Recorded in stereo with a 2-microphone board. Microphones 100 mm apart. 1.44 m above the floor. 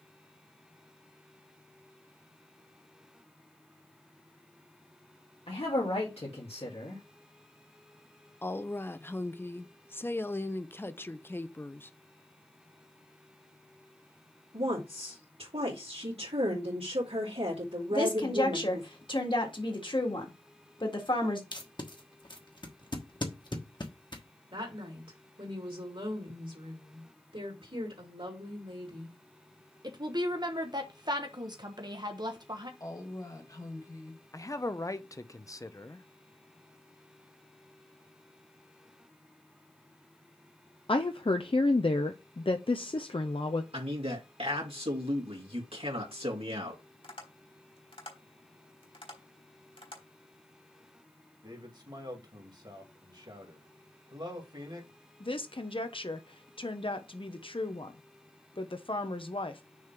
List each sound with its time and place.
5.5 s a man speaking: 80° left, 1.9 m
8.4 s a woman speaking: 25° left (ahead or behind), 0.6 m
14.5 s a woman speaking: 80° right, 2.5 m
17.9 s a woman speaking: 55° left (ahead or behind), 1.9 m
21.5 s tape being pulled: 50° left (ahead or behind), 1.3 m
24.5 s a woman speaking: 60° right (ahead or behind), 3 m
29.8 s a woman speaking: 45° right (ahead or behind), 1.0 m
32.8 s a woman speaking: 35° left (ahead or behind), 1.6 m
34.3 s a man speaking: 35° left (ahead or behind), 0.6 m
40.9 s a woman speaking: 60° left (ahead or behind), 0.6 m
43.7 s a man speaking: 75° right (ahead or behind), 2.5 m
47.0 s tapping: 70° left (ahead or behind), 3 m
51.4 s a man speaking: 50° right (ahead or behind), 2.5 m
55.2 s a woman speaking: 60° left (ahead or behind), 1.0 m